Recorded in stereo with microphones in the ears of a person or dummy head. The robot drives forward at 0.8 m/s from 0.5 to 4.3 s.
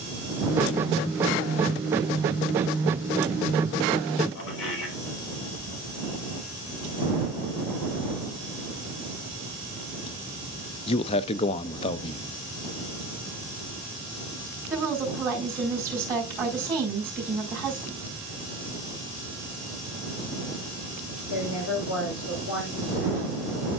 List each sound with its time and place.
4.3 s a man speaking: 70° left (ahead or behind), 2.5 m
10.9 s a man speaking: 30° left (ahead or behind), 0.5 m
14.7 s a woman speaking: 15° right (ahead or behind), 4.5 m
21.3 s a woman speaking: 85° left, 4.5 m